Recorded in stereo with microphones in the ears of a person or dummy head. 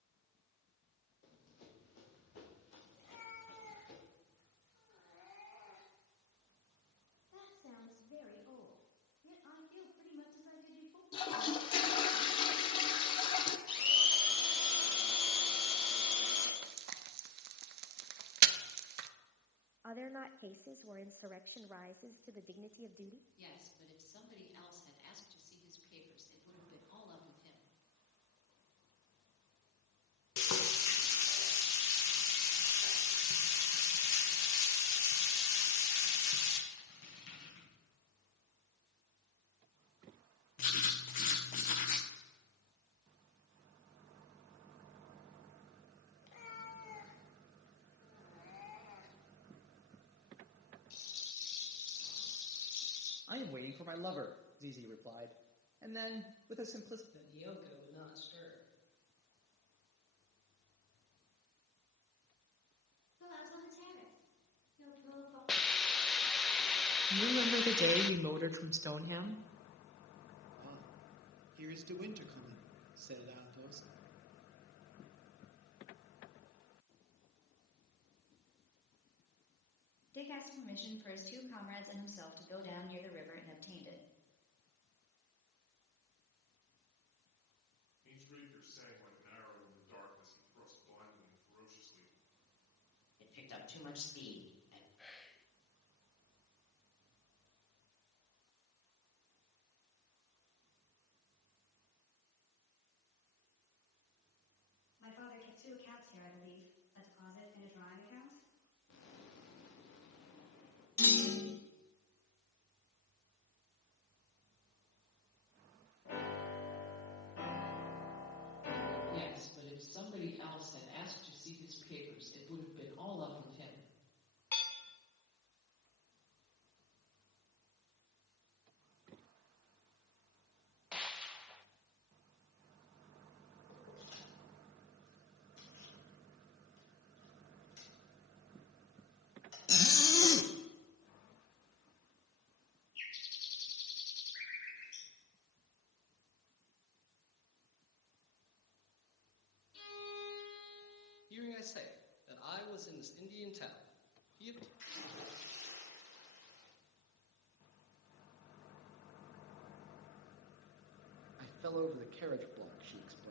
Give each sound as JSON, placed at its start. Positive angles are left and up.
{"t": 1.2, "sound": "running footsteps", "side_deg": 45, "distance_m": 3.5}
{"t": 3.0, "sound": "a cat meowing", "side_deg": 60, "distance_m": 4.0}
{"t": 7.3, "sound": "a woman speaking", "side_deg": 85, "distance_m": 1.5}
{"t": 11.1, "sound": "a toilet flushing", "side_deg": 25, "distance_m": 0.8}
{"t": 13.7, "sound": "a blender", "side_deg": 30, "distance_m": 2.0}
{"t": 16.6, "sound": "frying", "side_deg": -55, "distance_m": 0.5}
{"t": 19.8, "sound": "a woman speaking", "side_deg": -10, "distance_m": 0.5}
{"t": 23.4, "sound": "a woman speaking", "side_deg": 50, "distance_m": 3.5}
{"t": 30.4, "sound": "frying", "side_deg": 80, "distance_m": 1.5}
{"t": 36.7, "sound": "a squeak", "side_deg": 80, "distance_m": 5.0}
{"t": 40.6, "sound": "writing", "side_deg": 45, "distance_m": 0.9}
{"t": 46.2, "sound": "a cat meowing", "side_deg": 45, "distance_m": 1.1}
{"t": 50.9, "sound": "a rattle", "side_deg": 75, "distance_m": 2.5}
{"t": 53.3, "sound": "a man speaking", "side_deg": -20, "distance_m": 0.5}
{"t": 57.1, "sound": "a man speaking", "side_deg": 65, "distance_m": 5.5}
{"t": 63.2, "sound": "a woman speaking", "side_deg": 60, "distance_m": 3.5}
{"t": 65.5, "sound": "a hiss", "side_deg": 5, "distance_m": 0.5}
{"t": 67.1, "sound": "a woman speaking", "side_deg": -15, "distance_m": 0.9}
{"t": 70.6, "sound": "a man speaking", "side_deg": -55, "distance_m": 1.0}
{"t": 80.1, "sound": "a woman speaking", "side_deg": 15, "distance_m": 2.5}
{"t": 88.0, "sound": "a man speaking", "side_deg": 80, "distance_m": 5.5}
{"t": 93.2, "sound": "a man speaking", "side_deg": 90, "distance_m": 3.5}
{"t": 95.0, "sound": "whispering", "side_deg": 5, "distance_m": 0.6}
{"t": 105.0, "sound": "a woman speaking", "side_deg": 65, "distance_m": 5.0}
{"t": 108.9, "sound": "an explosion", "side_deg": 70, "distance_m": 3.0}
{"t": 111.0, "sound": "a clunk", "side_deg": 15, "distance_m": 0.9}
{"t": 116.0, "sound": "a piano", "side_deg": 65, "distance_m": 3.5}
{"t": 119.1, "sound": "a woman speaking", "side_deg": 30, "distance_m": 2.5}
{"t": 124.5, "sound": "dishes clattering", "side_deg": 15, "distance_m": 1.7}
{"t": 130.9, "sound": "a gunshot", "side_deg": -5, "distance_m": 0.5}
{"t": 133.7, "sound": "keys jangling", "side_deg": 60, "distance_m": 4.0}
{"t": 139.7, "sound": "a zipper", "side_deg": 20, "distance_m": 0.9}
{"t": 142.9, "sound": "a bird", "side_deg": 55, "distance_m": 2.5}
{"t": 149.7, "sound": "a violin", "side_deg": 30, "distance_m": 3.0}
{"t": 151.3, "sound": "a man speaking", "side_deg": 60, "distance_m": 1.5}
{"t": 154.8, "sound": "a splash", "side_deg": 70, "distance_m": 5.0}
{"t": 161.4, "sound": "a man speaking", "side_deg": -60, "distance_m": 0.7}